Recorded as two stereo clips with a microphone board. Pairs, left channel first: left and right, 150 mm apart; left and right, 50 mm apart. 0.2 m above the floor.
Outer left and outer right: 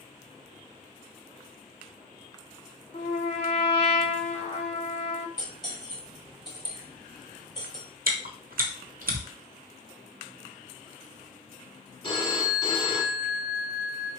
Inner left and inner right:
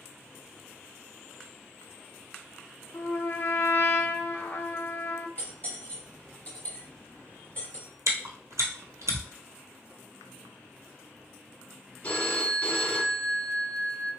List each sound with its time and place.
2.9 s a trumpet: 50° left (ahead or behind), 0.8 m
5.4 s cutlery clinking: 30° left (ahead or behind), 1.9 m
8.1 s chewing: 85° right, 0.8 m
12.0 s a phone ringing: 30° left (ahead or behind), 0.9 m